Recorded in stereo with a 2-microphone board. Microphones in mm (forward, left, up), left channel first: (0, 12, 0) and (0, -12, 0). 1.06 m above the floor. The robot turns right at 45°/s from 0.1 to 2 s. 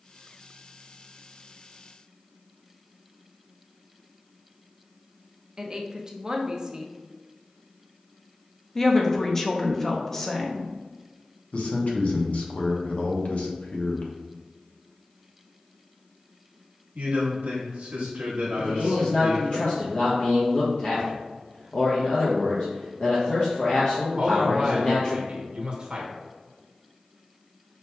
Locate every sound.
5.6 s a woman speaking: 25° right (ahead or behind), 0.6 m
8.8 s a woman speaking: 20° left (ahead or behind), 0.7 m
11.5 s a man speaking: 55° left (ahead or behind), 0.9 m
16.9 s a man speaking: 80° right, 1.2 m
18.6 s a man speaking: 50° left (ahead or behind), 0.7 m
24.1 s a man speaking: 45° right (ahead or behind), 1.1 m